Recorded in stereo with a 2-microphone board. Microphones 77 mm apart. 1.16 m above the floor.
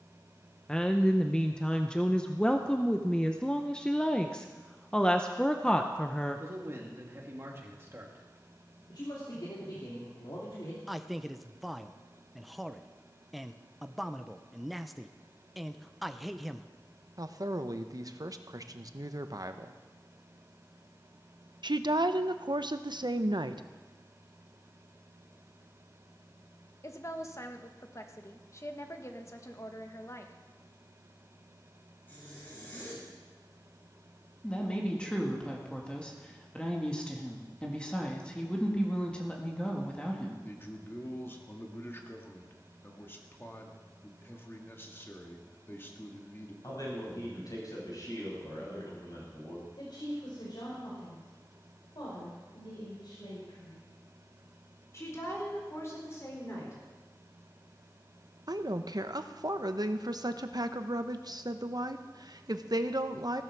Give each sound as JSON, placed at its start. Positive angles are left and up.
{"t": 0.7, "sound": "a woman speaking", "side_deg": 10, "distance_m": 0.6}
{"t": 6.4, "sound": "a man speaking", "side_deg": -35, "distance_m": 2.5}
{"t": 8.9, "sound": "a man speaking", "side_deg": 65, "distance_m": 2.5}
{"t": 10.9, "sound": "a man speaking", "side_deg": 0, "distance_m": 0.7}
{"t": 17.2, "sound": "a man speaking", "side_deg": -50, "distance_m": 0.9}
{"t": 21.6, "sound": "a woman speaking", "side_deg": -70, "distance_m": 0.7}
{"t": 26.8, "sound": "a woman speaking", "side_deg": 40, "distance_m": 1.3}
{"t": 32.1, "sound": "a zipper", "side_deg": 25, "distance_m": 8.0}
{"t": 34.4, "sound": "a woman speaking", "side_deg": 10, "distance_m": 1.9}
{"t": 40.4, "sound": "a man speaking", "side_deg": 30, "distance_m": 1.9}
{"t": 46.6, "sound": "a man speaking", "side_deg": 55, "distance_m": 7.0}
{"t": 49.8, "sound": "a woman speaking", "side_deg": 70, "distance_m": 4.5}
{"t": 54.9, "sound": "a woman speaking", "side_deg": 35, "distance_m": 4.5}
{"t": 58.5, "sound": "a woman speaking", "side_deg": -55, "distance_m": 0.8}